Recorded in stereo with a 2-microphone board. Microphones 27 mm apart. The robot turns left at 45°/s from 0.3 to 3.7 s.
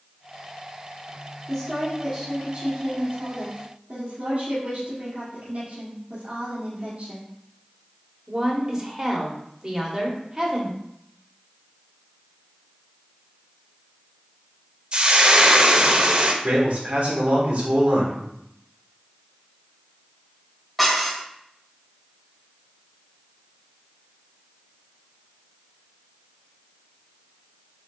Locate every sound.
1.5 s a woman speaking: 5° left, 1.5 m; by 7.3 s 95° right, 1.5 m
8.3 s a woman speaking: 25° right (ahead or behind), 1.2 m
14.9 s frying: 40° right (ahead or behind), 0.6 m
16.4 s a man speaking: 60° right (ahead or behind), 1.3 m
20.8 s dishes clattering: centre (ahead or behind), 2 m